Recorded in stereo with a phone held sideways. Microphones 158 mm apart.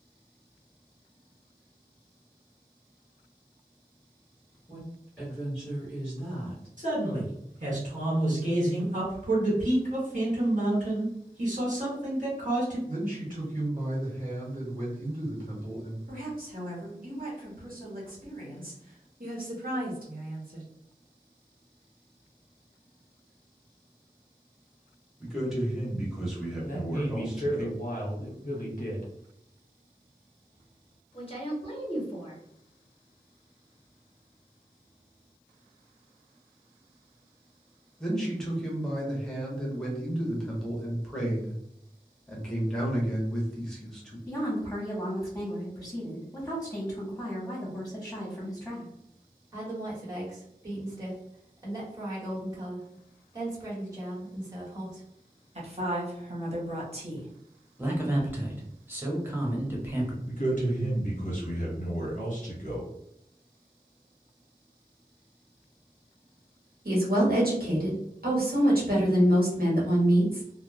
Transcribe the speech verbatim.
What adventure is that? Suddenly, as Tom was gazing up toward the peak of Phantom Mountain, he saw something that caused him... Then she took him by the hand and went into the temple and... Perhaps, however, you write from personal experience. You have surprised me, I answered. We go to him because we have nowhere else to go. That made me fairly wild, it really did. Which I don't blame you for. Then she took him by the hand and went into the temple and prayed, and came down again with Theseus to... Beyond, the party along with Spangler had proceeded, without staying to inquire why the horse had shied from his track. Add the whites of eggs, beaten stiff, and let fry a golden colour. Then spread in the jam and serve hot. At five, her mother brought tea. Lack of appetite, so common to pamper... We go to him because we have nowhere else to go. He is well educated, oh, so much better than most men that one meets.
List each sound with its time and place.
4.7 s a woman speaking: 5° right (ahead or behind), 1.4 m
6.8 s a man speaking: 55° right (ahead or behind), 1.5 m
12.9 s a man speaking: 60° right (ahead or behind), 1.3 m
16.1 s a woman speaking: 65° right (ahead or behind), 1.2 m
19.2 s a woman speaking: 65° right (ahead or behind), 1.1 m
25.2 s a man speaking: centre (ahead or behind), 1.0 m
26.6 s a man speaking: 60° left (ahead or behind), 0.9 m
31.1 s a woman speaking: 35° left (ahead or behind), 1.0 m
38.0 s a man speaking: 5° left (ahead or behind), 0.8 m
44.3 s a woman speaking: 5° left (ahead or behind), 0.8 m
49.5 s a woman speaking: 20° right (ahead or behind), 1.3 m
55.5 s a woman speaking: 40° right (ahead or behind), 0.9 m
57.8 s a man speaking: 15° right (ahead or behind), 0.8 m
60.3 s a man speaking: 50° left (ahead or behind), 1.1 m
66.8 s a woman speaking: 75° right (ahead or behind), 1.1 m